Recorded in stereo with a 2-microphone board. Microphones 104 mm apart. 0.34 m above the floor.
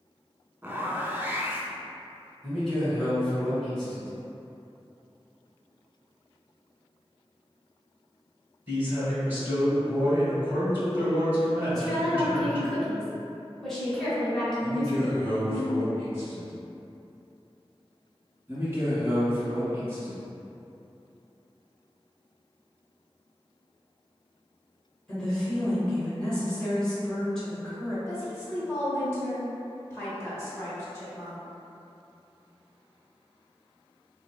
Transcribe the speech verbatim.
Let me get a go for what needs to be. These having bestowed the boy in accordance with their lord's commands. Would you rather have cake or cookies? Was she carefully wrapped in the newspaper? Let me get a go for what needs to be. Let me get a go for what needs to be. And the feeling gave a necessary spur to the courage. Does he sleep all winter? piped up Striped Chipmunk.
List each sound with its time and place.
0.6 s a zipper: 20° right (ahead or behind), 0.5 m
2.4 s a man speaking: centre (ahead or behind), 1.7 m
8.7 s a man speaking: 20° right (ahead or behind), 1.3 m
11.7 s a woman speaking: 5° left (ahead or behind), 1.3 m
14.6 s a man speaking: 30° left (ahead or behind), 1.5 m
18.5 s a man speaking: 25° right (ahead or behind), 1.7 m
25.1 s a woman speaking: 10° left (ahead or behind), 1.5 m
28.1 s a woman speaking: 25° left (ahead or behind), 1.0 m